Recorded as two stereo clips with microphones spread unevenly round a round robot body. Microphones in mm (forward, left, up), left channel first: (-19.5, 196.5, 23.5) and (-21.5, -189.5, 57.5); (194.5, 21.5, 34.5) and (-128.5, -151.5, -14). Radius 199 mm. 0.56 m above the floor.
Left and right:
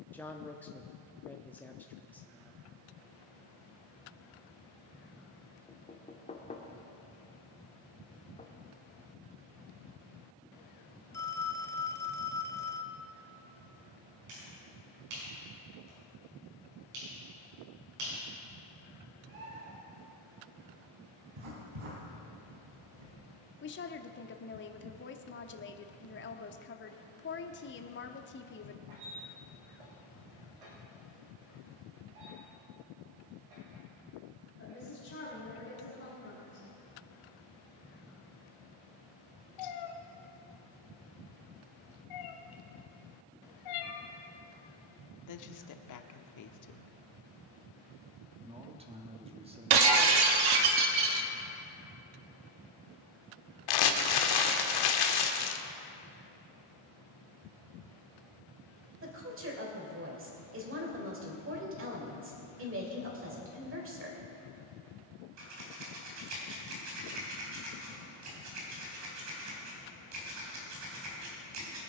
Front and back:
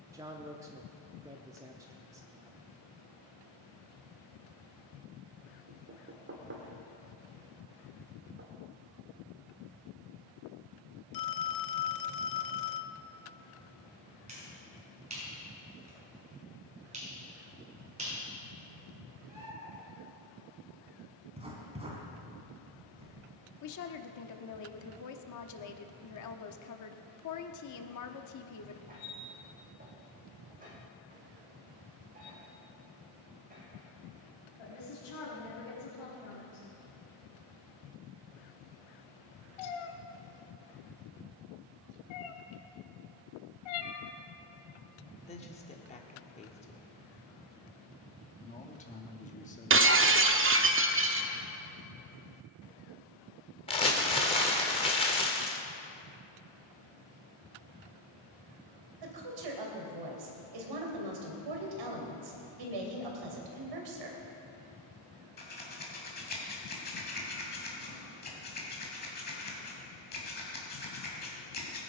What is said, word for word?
John Rooksmith read his abstracts We shuddered to think of Millie with her voice modulated and her elbows covered, pouring tea in the marble teepee with... But Missus Charlie never gets a phone out. Then she stepped back and faced him. And all the time I was resetting. Is one of the most important elements in making a pleasant converser.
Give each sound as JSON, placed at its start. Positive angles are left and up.
{"t": 0.1, "sound": "a man speaking", "azimuth_deg": 160, "distance_m": 0.7}
{"t": 5.7, "sound": "knocking", "azimuth_deg": 155, "distance_m": 1.5}
{"t": 11.1, "sound": "a phone ringing", "azimuth_deg": 15, "distance_m": 0.6}
{"t": 14.3, "sound": "a finger snap", "azimuth_deg": -80, "distance_m": 6.5}
{"t": 19.2, "sound": "a bird", "azimuth_deg": -75, "distance_m": 3.0}
{"t": 21.4, "sound": "writing", "azimuth_deg": -75, "distance_m": 3.5}
{"t": 23.6, "sound": "a woman speaking", "azimuth_deg": 55, "distance_m": 0.9}
{"t": 28.9, "sound": "a squeak", "azimuth_deg": -85, "distance_m": 5.0}
{"t": 34.6, "sound": "a woman speaking", "azimuth_deg": 30, "distance_m": 4.0}
{"t": 39.6, "sound": "a cat meowing", "azimuth_deg": 55, "distance_m": 1.3}
{"t": 45.3, "sound": "a woman speaking", "azimuth_deg": 105, "distance_m": 1.0}
{"t": 48.4, "sound": "a man speaking", "azimuth_deg": -25, "distance_m": 1.3}
{"t": 49.7, "sound": "breaking glass", "azimuth_deg": -105, "distance_m": 0.7}
{"t": 53.7, "sound": "crumpling", "azimuth_deg": 105, "distance_m": 1.1}
{"t": 59.0, "sound": "a woman speaking", "azimuth_deg": -150, "distance_m": 3.0}
{"t": 65.4, "sound": "scissors", "azimuth_deg": -40, "distance_m": 3.0}